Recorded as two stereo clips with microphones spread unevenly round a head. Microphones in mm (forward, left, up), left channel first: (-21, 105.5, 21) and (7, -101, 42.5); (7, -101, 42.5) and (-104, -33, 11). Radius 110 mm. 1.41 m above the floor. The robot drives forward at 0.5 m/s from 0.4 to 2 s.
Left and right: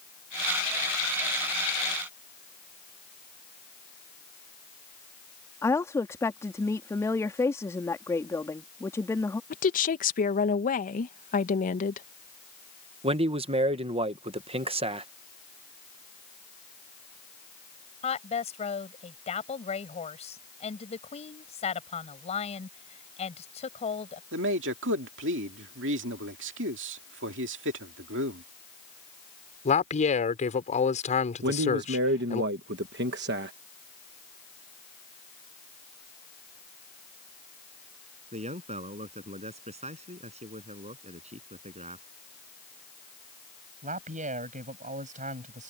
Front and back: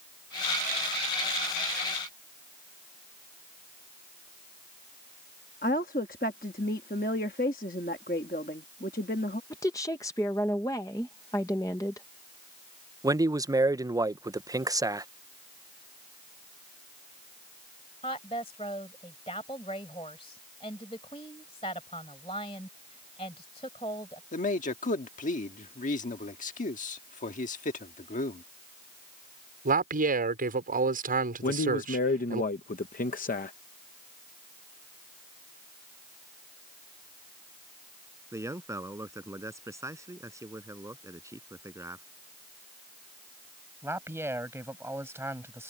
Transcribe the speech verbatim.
I also expected to meet familiar faces in that great building, which had been the home. Why did Shakespeare run away? I demanded. Wendy was married in white with a pink sash. Hot Best rode a dapple gray horse, and the Queen sat upon a lion and took hold of... The Major could plead reasonable excuse for his fit of the gloom. Lapierre gave up all his time to Wendy the search. Wendy was married in white with a pink sash. The young fellow looked at Modeste precisely as he would have looked at a cheap lithograph. Lapierre gave up all his time to the search.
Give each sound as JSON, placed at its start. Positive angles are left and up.
{"t": 5.6, "sound": "a woman speaking", "azimuth_deg": 20}
{"t": 9.5, "sound": "a woman speaking", "azimuth_deg": 45}
{"t": 13.0, "sound": "a man speaking", "azimuth_deg": -150}
{"t": 18.0, "sound": "a woman speaking", "azimuth_deg": 35}
{"t": 24.3, "sound": "a man speaking", "azimuth_deg": -50}
{"t": 29.6, "sound": "a man speaking", "azimuth_deg": 155}
{"t": 31.4, "sound": "a man speaking", "azimuth_deg": -40}
{"t": 38.3, "sound": "a man speaking", "azimuth_deg": -145}
{"t": 43.8, "sound": "a man speaking", "azimuth_deg": -140}